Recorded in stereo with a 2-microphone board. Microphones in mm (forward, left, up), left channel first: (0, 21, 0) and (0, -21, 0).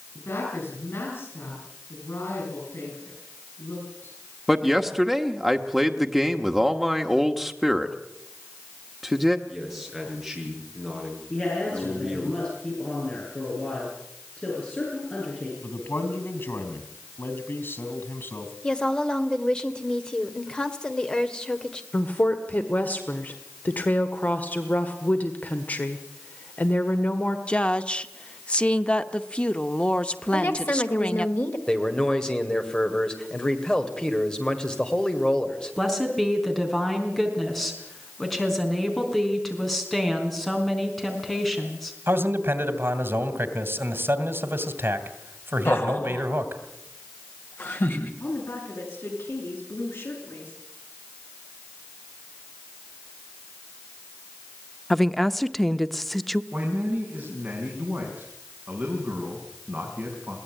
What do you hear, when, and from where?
0.1 s a woman speaking: 75° left (ahead or behind), 9 m
4.5 s a man speaking: 5° right (ahead or behind), 0.9 m
9.5 s a man speaking: centre (ahead or behind), 6.5 m
11.3 s a woman speaking: 30° left (ahead or behind), 8.5 m
15.6 s a man speaking: 60° left (ahead or behind), 3.5 m
18.6 s a woman speaking: 20° left (ahead or behind), 1.7 m
21.9 s a woman speaking: 40° left (ahead or behind), 1.6 m
27.5 s a woman speaking: 25° left (ahead or behind), 0.8 m
30.3 s a woman speaking: 65° left (ahead or behind), 1.8 m
31.7 s a man speaking: 20° left (ahead or behind), 2.0 m
35.8 s a woman speaking: 5° left (ahead or behind), 4.5 m
42.1 s a man speaking: 65° right (ahead or behind), 2 m
45.6 s laughter: 60° left (ahead or behind), 2.5 m
48.2 s a woman speaking: 80° left, 8.5 m
54.9 s a woman speaking: centre (ahead or behind), 0.7 m
56.5 s a man speaking: 35° right (ahead or behind), 4 m